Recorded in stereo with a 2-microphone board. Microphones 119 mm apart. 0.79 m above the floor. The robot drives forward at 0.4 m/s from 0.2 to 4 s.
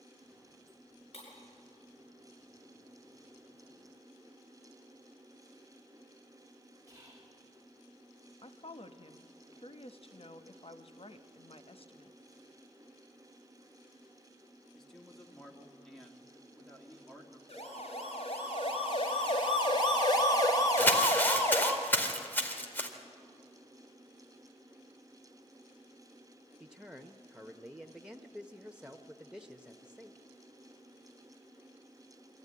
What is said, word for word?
I followed him, curious to know if I was right in my estimate. His tomb was of marble and without any art or She turned hurriedly and began to busy herself with the dishes at the sink.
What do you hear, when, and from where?
1.1 s breaking glass: 55° left (ahead or behind), 6.5 m
6.9 s whispering: 25° right (ahead or behind), 5.5 m
8.4 s a woman speaking: 50° left (ahead or behind), 0.7 m
14.8 s a man speaking: 5° left (ahead or behind), 1.8 m
17.5 s a siren: 55° left (ahead or behind), 4 m; by 21.8 s 15° left (ahead or behind), 2.5 m
20.8 s crumpling: 15° left (ahead or behind), 1.9 m
26.6 s a man speaking: 10° right (ahead or behind), 0.8 m